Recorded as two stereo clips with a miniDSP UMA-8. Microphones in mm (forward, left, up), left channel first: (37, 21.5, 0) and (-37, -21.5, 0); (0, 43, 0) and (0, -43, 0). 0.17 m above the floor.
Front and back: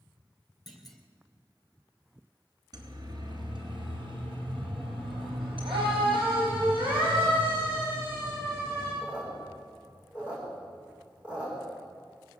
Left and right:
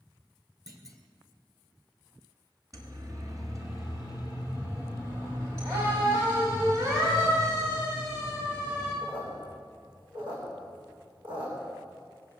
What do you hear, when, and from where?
0.7 s a clunk: 60° right, 2 m
2.7 s a siren: 130° right, 2.5 m; by 8.9 s 140° right, 11 m
9.0 s a squeak: 75° right, 7.5 m